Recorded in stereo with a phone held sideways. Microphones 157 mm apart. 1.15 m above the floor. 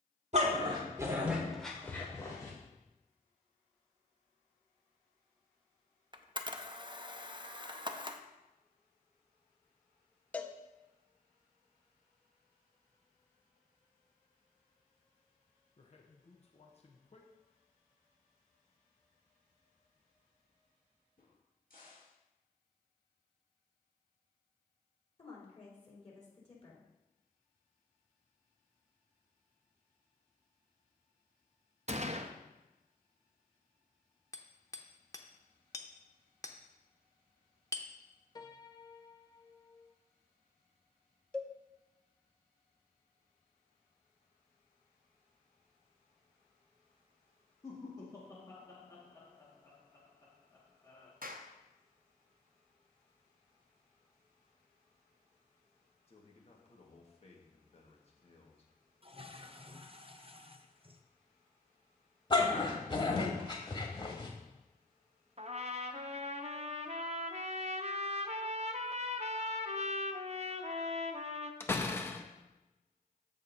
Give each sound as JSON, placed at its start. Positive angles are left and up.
{"t": 0.3, "sound": "a dog barking", "side_deg": -45, "distance_m": 1.4}
{"t": 6.1, "sound": "a camera shutter", "side_deg": -30, "distance_m": 0.5}
{"t": 10.3, "sound": "a cowbell", "side_deg": 10, "distance_m": 0.5}
{"t": 15.8, "sound": "a man speaking", "side_deg": 45, "distance_m": 0.8}
{"t": 21.2, "sound": "a crack", "side_deg": 65, "distance_m": 1.9}
{"t": 25.2, "sound": "a woman speaking", "side_deg": 40, "distance_m": 3.5}
{"t": 31.9, "sound": "a gunshot", "side_deg": -45, "distance_m": 0.6}
{"t": 34.3, "sound": "hammering", "side_deg": 20, "distance_m": 0.8}
{"t": 38.4, "sound": "a piano", "side_deg": 25, "distance_m": 0.6}
{"t": 41.3, "sound": "a cowbell", "side_deg": 5, "distance_m": 0.6}
{"t": 47.6, "sound": "laughter", "side_deg": 20, "distance_m": 1.8}
{"t": 51.2, "sound": "a clap", "side_deg": -65, "distance_m": 0.7}
{"t": 56.1, "sound": "a man speaking", "side_deg": 40, "distance_m": 1.5}
{"t": 59.0, "sound": "a toilet flushing", "side_deg": -35, "distance_m": 0.6}
{"t": 62.3, "sound": "a dog barking", "side_deg": 30, "distance_m": 1.4}
{"t": 65.4, "sound": "a trumpet", "side_deg": -45, "distance_m": 0.6}
{"t": 71.6, "sound": "a door slam", "side_deg": 15, "distance_m": 0.6}